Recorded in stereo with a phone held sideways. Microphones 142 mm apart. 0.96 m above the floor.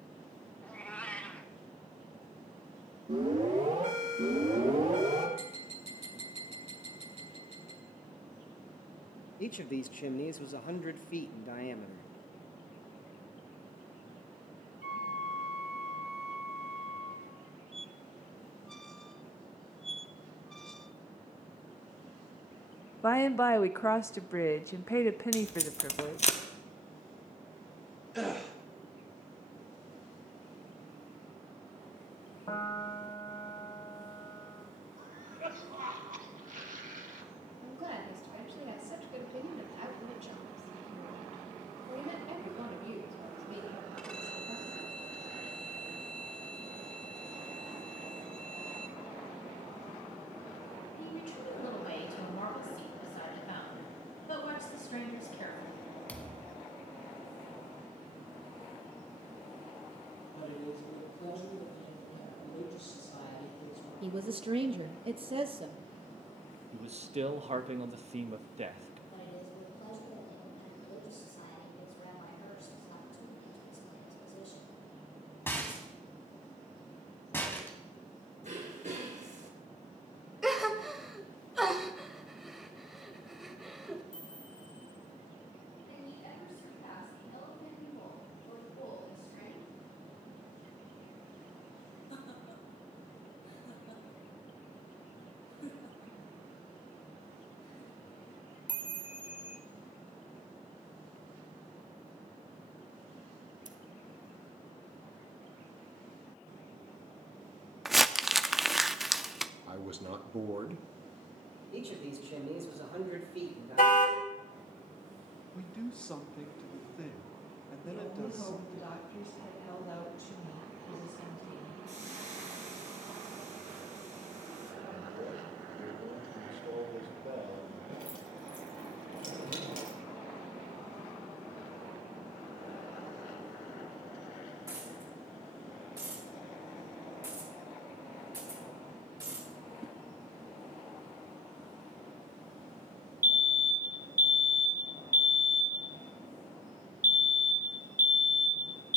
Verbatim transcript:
Each of these chimneys was a hundred feet in diameter. By and by we crossed a bridge and paid a penny for the privilege. He was a stranger. It says so. He was still harping on the theme of death. But it is with pleasure that the Independent Religious Society gives Rabbi Hirsch this opportunity to explain his position. Can we ever surpass the elephant in bull or the bull in strength? I was not bored. Each of these chimneys was a hundred feet in diameter. We do something to the thing, and then the it does something. The doctors had held out to me was a spontaneous. Install this bell.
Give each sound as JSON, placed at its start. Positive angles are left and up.
{"t": 0.6, "sound": "a cat meowing", "side_deg": 10, "distance_m": 1.2}
{"t": 3.1, "sound": "an alarm", "side_deg": -70, "distance_m": 7.5}
{"t": 5.3, "sound": "tapping", "side_deg": -50, "distance_m": 8.0}
{"t": 9.4, "sound": "a man speaking", "side_deg": 75, "distance_m": 0.6}
{"t": 14.8, "sound": "a flute", "side_deg": 80, "distance_m": 2.5}
{"t": 17.7, "sound": "a squeak", "side_deg": 5, "distance_m": 0.5}
{"t": 23.0, "sound": "a woman speaking", "side_deg": 20, "distance_m": 0.5}
{"t": 25.3, "sound": "tape being pulled", "side_deg": 50, "distance_m": 1.0}
{"t": 28.1, "sound": "a gasp", "side_deg": 0, "distance_m": 2.5}
{"t": 32.5, "sound": "a piano", "side_deg": 35, "distance_m": 1.2}
{"t": 35.0, "sound": "a cough", "side_deg": -70, "distance_m": 2.5}
{"t": 37.6, "sound": "a woman speaking", "side_deg": -55, "distance_m": 6.5}
{"t": 44.0, "sound": "a violin", "side_deg": 5, "distance_m": 1.6}
{"t": 51.0, "sound": "a woman speaking", "side_deg": 70, "distance_m": 7.0}
{"t": 56.1, "sound": "a thud", "side_deg": 10, "distance_m": 1.5}
{"t": 60.3, "sound": "a woman speaking", "side_deg": 50, "distance_m": 9.5}
{"t": 64.0, "sound": "a woman speaking", "side_deg": -40, "distance_m": 1.2}
{"t": 66.7, "sound": "a man speaking", "side_deg": -50, "distance_m": 1.1}
{"t": 69.1, "sound": "a woman speaking", "side_deg": 55, "distance_m": 9.5}
{"t": 75.5, "sound": "a rattle", "side_deg": 15, "distance_m": 2.5}
{"t": 78.4, "sound": "throat clearing", "side_deg": -65, "distance_m": 3.5}
{"t": 80.4, "sound": "a gasp", "side_deg": 0, "distance_m": 1.4}
{"t": 84.1, "sound": "a chime", "side_deg": 80, "distance_m": 9.5}
{"t": 85.9, "sound": "a woman speaking", "side_deg": 80, "distance_m": 5.5}
{"t": 92.1, "sound": "laughter", "side_deg": 45, "distance_m": 6.0}
{"t": 98.7, "sound": "a chime", "side_deg": -10, "distance_m": 0.9}
{"t": 103.7, "sound": "scissors", "side_deg": -65, "distance_m": 1.1}
{"t": 107.8, "sound": "crumpling", "side_deg": 0, "distance_m": 0.6}
{"t": 109.7, "sound": "a man speaking", "side_deg": -45, "distance_m": 1.4}
{"t": 111.7, "sound": "a man speaking", "side_deg": -45, "distance_m": 3.5}
{"t": 113.8, "sound": "a car horn", "side_deg": 80, "distance_m": 2.5}
{"t": 115.5, "sound": "a man speaking", "side_deg": 10, "distance_m": 1.6}
{"t": 117.8, "sound": "a woman speaking", "side_deg": 25, "distance_m": 5.5}
{"t": 121.9, "sound": "frying", "side_deg": -55, "distance_m": 4.0}
{"t": 124.8, "sound": "a man speaking", "side_deg": -80, "distance_m": 5.0}
{"t": 127.9, "sound": "dripping", "side_deg": -80, "distance_m": 5.0}
{"t": 134.7, "sound": "a dropped coin", "side_deg": -25, "distance_m": 7.5}
{"t": 139.8, "sound": "a whoosh", "side_deg": 0, "distance_m": 0.6}
{"t": 143.2, "sound": "a fire alarm", "side_deg": -15, "distance_m": 1.6}